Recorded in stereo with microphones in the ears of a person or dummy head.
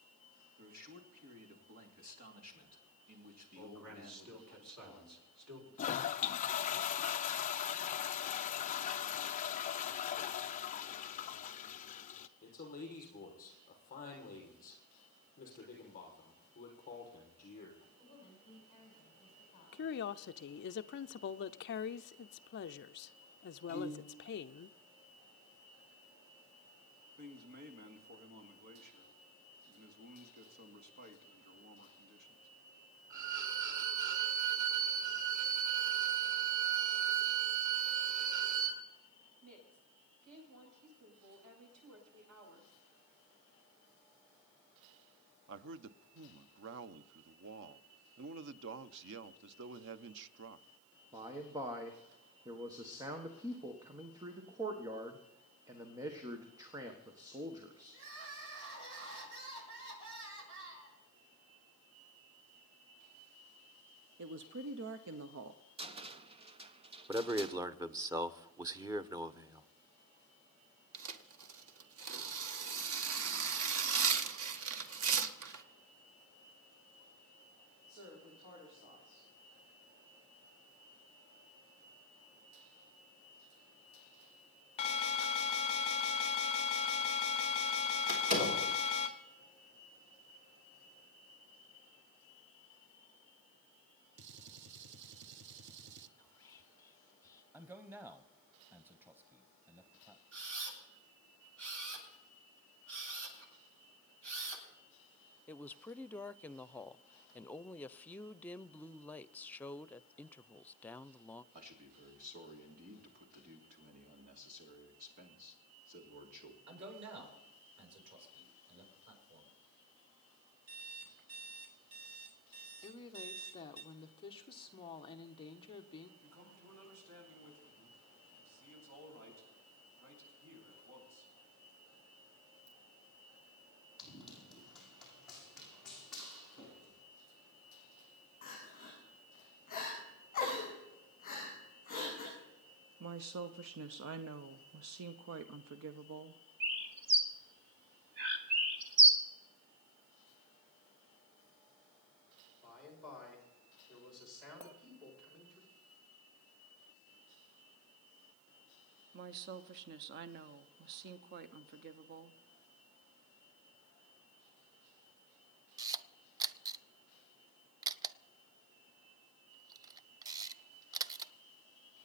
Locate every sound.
0.6 s a man speaking: 50° right (ahead or behind), 2.5 m
3.5 s a man speaking: 85° right, 7 m
5.8 s a toilet flushing: 40° left (ahead or behind), 0.6 m
12.4 s a man speaking: 45° left (ahead or behind), 6 m
18.0 s a woman speaking: 30° left (ahead or behind), 5.5 m
19.7 s a woman speaking: 55° left (ahead or behind), 0.5 m
23.7 s a piano: 5° left (ahead or behind), 8 m
27.2 s a man speaking: 55° right (ahead or behind), 2 m
33.1 s a violin: 50° right (ahead or behind), 5.5 m
39.4 s a woman speaking: 85° right, 9.5 m
45.5 s a man speaking: 65° right (ahead or behind), 0.8 m
51.1 s a man speaking: 20° right (ahead or behind), 1.4 m
57.9 s crying: 70° right (ahead or behind), 7 m
64.2 s a woman speaking: 70° right (ahead or behind), 0.9 m
65.8 s a cupboard door: 30° right (ahead or behind), 0.7 m
67.1 s a man speaking: 15° right (ahead or behind), 0.7 m
70.9 s tearing paper: 75° right (ahead or behind), 1.5 m
77.9 s a woman speaking: 30° right (ahead or behind), 5 m
84.8 s an alarm: 30° left (ahead or behind), 1.3 m
88.1 s a door slam: 40° right (ahead or behind), 3.5 m
94.2 s a gunshot: 60° right (ahead or behind), 1.0 m
96.2 s whispering: 15° left (ahead or behind), 1.0 m
97.5 s a man speaking: 10° right (ahead or behind), 0.9 m
100.3 s a camera shutter: 85° right, 9 m
105.5 s a woman speaking: 15° left (ahead or behind), 0.5 m
111.5 s a man speaking: 50° right (ahead or behind), 3 m
116.7 s a man speaking: 65° right (ahead or behind), 7.5 m
120.7 s an alarm clock: 75° right (ahead or behind), 3.5 m
122.8 s a woman speaking: 25° left (ahead or behind), 1.1 m
126.2 s a man speaking: 85° right, 8.5 m
132.7 s a ringtone: 50° right (ahead or behind), 7.5 m
134.0 s running footsteps: centre (ahead or behind), 4.5 m
138.4 s crying: 45° left (ahead or behind), 9.5 m
143.0 s a woman speaking: 85° right, 0.7 m
146.6 s a bird: 50° right (ahead or behind), 1.4 m
152.6 s a man speaking: centre (ahead or behind), 7.5 m
154.6 s a clink: 15° right (ahead or behind), 1.0 m
159.1 s a woman speaking: 55° right (ahead or behind), 0.6 m
165.8 s a camera shutter: 15° right (ahead or behind), 0.5 m